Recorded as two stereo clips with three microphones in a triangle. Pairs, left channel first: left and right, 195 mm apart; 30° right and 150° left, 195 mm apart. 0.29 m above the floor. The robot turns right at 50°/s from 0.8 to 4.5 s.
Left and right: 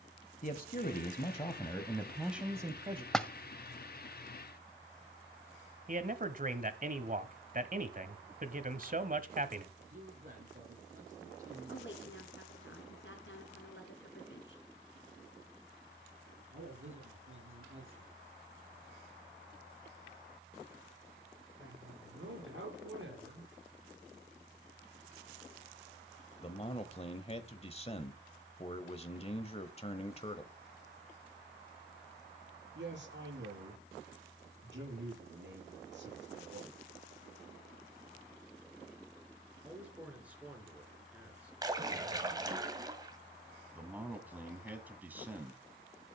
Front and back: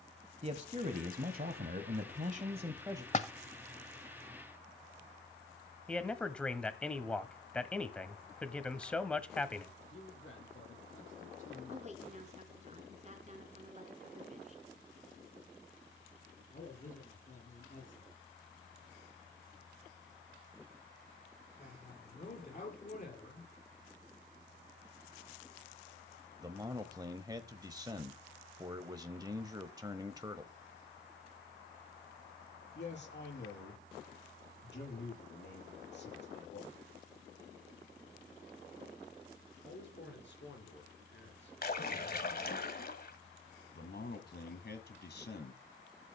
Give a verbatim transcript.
The obscurity is much oftener in the passions and prejudices. He had never dreamed that any walk, that anything, could give him so much happiness. Dear grandfather, Constantine... Oh, wait, he knows how to die. He sat down upon the ledge of the bridge. I have lived in a family myself. And no doubt whatever. The monoplane had to descend, for it was in danger of turning turtle. Yes, I know. Joe knew the remainder of the scenes by heart. I was born in Swarndorf, Paris. The monoplane had to descend,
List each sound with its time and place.
0.4 s a man speaking: 110° left, 1.2 m; by 3.0 s 140° right, 1.2 m
3.1 s a splash: 5° left, 0.8 m; by 3.3 s 10° left, 0.8 m
5.9 s a man speaking: 115° right, 1.4 m
9.9 s a man speaking: 45° right, 8.5 m
11.7 s a woman speaking: 95° left, 3 m
16.5 s a man speaking: 75° right, 7 m
21.6 s a man speaking: 75° right, 5.5 m
26.4 s a man speaking: 100° left, 1.0 m
32.8 s a man speaking: 60° right, 8.5 m
39.6 s a man speaking: 5° right, 3.5 m
41.6 s a splash: 25° right, 1.7 m
43.7 s a man speaking: 10° right, 2 m